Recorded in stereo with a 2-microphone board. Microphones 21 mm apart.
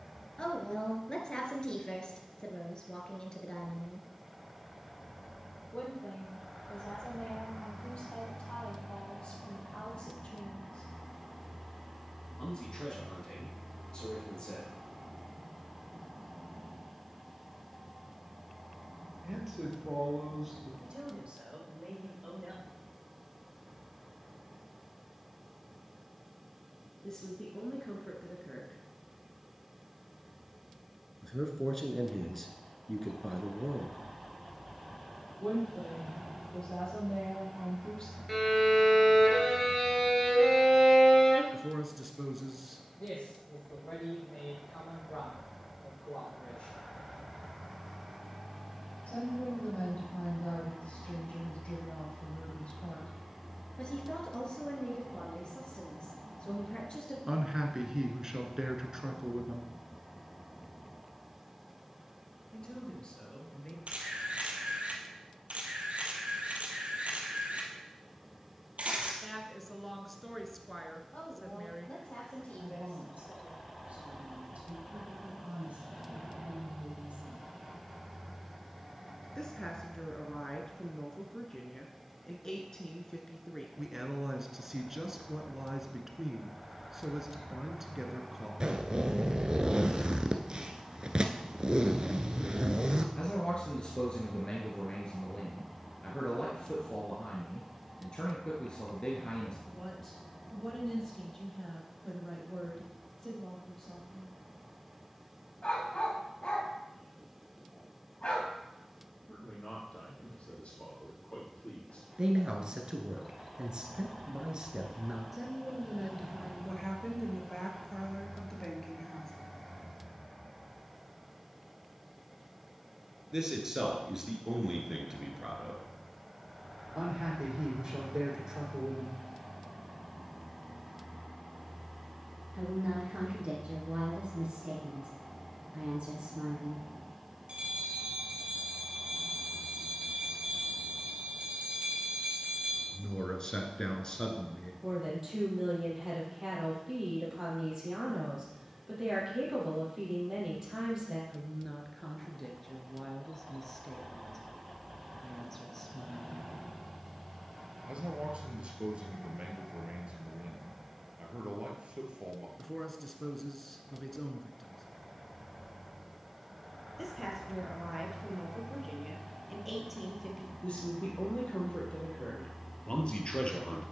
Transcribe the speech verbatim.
Oh, well, let's have some tea first, said Rose, walking into the dining room. Gwynplaine was as a man on whose head tide falls from the palace of dreams. Clumsy treasure hunting, Sir Richmond said. Hence it follows that You told him so and made him own up. This was the only comfort for the Kirk. With her fortune and his, you could buy the world. Gwynplaine was as a man on whose The forest disposes. This is the ready-made common ground of cooperation. Send one of the men to find out if the stranger has driven off for Merlin's cart. But he thought also a native bodily sustenance, so he purchased a... Unhappy he who shall dare to trifle with them. You told him so and made... That is a long story, Squire, oh, said well, Mary. Let's have some tea first. Long story, Sir Edmund. To be perfectly honest with you, and with Lizzie. This passenger arrived from Norfolk, Virginia in eighteen fifty-three. We analyzed to see just what lies between, so as to bind together copper. As I watched them disposing of the mangled remains in the lane, I heard a light footfall behind me, and turning quickly saw the big hyenas. What, what an instinct you have for the right word, said Walpole softly. Certainly not, Diamond, said his father, quite pleased. They now set to work, and step by step knocked... Send one of the men to find what happened in the back parlour of the banking house. This itself is the only thing to be proud of. Unhappy he who shall dare to trifle with them. I will not contradict your wildest misstatements, I answered, smiling. Nora sat down suddenly. More than two million head of cattle feed upon these llanos, but they are capable of feeding many times that. I will not contradict your wildest misstatement, I answered, smiling. As I watched them disposing of the mangled remains in the lane, I heard a light footfall behind. The forest disposes of its own victims. This passenger arrived from Norfolk, Virginia in eighteen fifty. This was the only comfort that occurred. Clumsy treasure hunt.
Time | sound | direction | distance
0.4 | a woman speaking | 40° left (ahead or behind) | 2 m
5.7 | a woman speaking | 50° left (ahead or behind) | 3.5 m
12.4 | a man speaking | 40° left (ahead or behind) | 5.5 m
19.2 | a man speaking | 10° right (ahead or behind) | 3 m
20.8 | a man speaking | 45° right (ahead or behind) | 4 m
27.0 | a woman speaking | 25° left (ahead or behind) | 1.6 m
31.2 | a man speaking | 10° left (ahead or behind) | 1.4 m
35.4 | a woman speaking | 45° left (ahead or behind) | 3 m
38.3 | a violin | 5° left (ahead or behind) | 2 m
41.5 | a man speaking | 5° right (ahead or behind) | 1.3 m
43.0 | a man speaking | 55° left (ahead or behind) | 5 m
49.1 | a woman speaking | 65° left (ahead or behind) | 5.5 m
53.8 | a woman speaking | 40° left (ahead or behind) | 2 m
57.3 | a man speaking | 25° right (ahead or behind) | 1.2 m
62.5 | a man speaking | 45° left (ahead or behind) | 3 m
63.9 | a camera shutter | 65° right (ahead or behind) | 1.8 m
69.2 | a woman speaking | 5° left (ahead or behind) | 1.2 m
71.1 | a woman speaking | 70° left (ahead or behind) | 4.5 m
72.6 | a woman speaking | 65° right (ahead or behind) | 2.5 m
79.3 | a woman speaking | 25° left (ahead or behind) | 1.2 m
83.8 | a man speaking | 10° right (ahead or behind) | 1.2 m
88.6 | a zipper | 40° right (ahead or behind) | 0.9 m
93.2 | a man speaking | 40° left (ahead or behind) | 1.7 m
99.7 | a woman speaking | 15° left (ahead or behind) | 4 m
105.6 | a dog barking | 50° left (ahead or behind) | 5.5 m
109.3 | a man speaking | 70° left (ahead or behind) | 5 m
112.2 | a man speaking | 40° right (ahead or behind) | 1.8 m
115.3 | a woman speaking | 5° right (ahead or behind) | 2.5 m
116.7 | a woman speaking | 20° left (ahead or behind) | 2.5 m
123.3 | a man speaking | 20° right (ahead or behind) | 2 m
127.0 | a man speaking | 40° right (ahead or behind) | 4.5 m
132.5 | a woman speaking | 50° right (ahead or behind) | 2.5 m
137.5 | a bell | 55° right (ahead or behind) | 3 m
142.9 | a man speaking | 30° left (ahead or behind) | 1.8 m
144.8 | a woman speaking | 15° right (ahead or behind) | 4.5 m
151.3 | a woman speaking | 10° left (ahead or behind) | 1.7 m
157.9 | a man speaking | 55° right (ahead or behind) | 1.9 m
162.6 | a man speaking | 10° left (ahead or behind) | 1.2 m
167.0 | a woman speaking | centre (ahead or behind) | 2.5 m
170.6 | a woman speaking | 60° left (ahead or behind) | 3 m
172.9 | a man speaking | 50° left (ahead or behind) | 2 m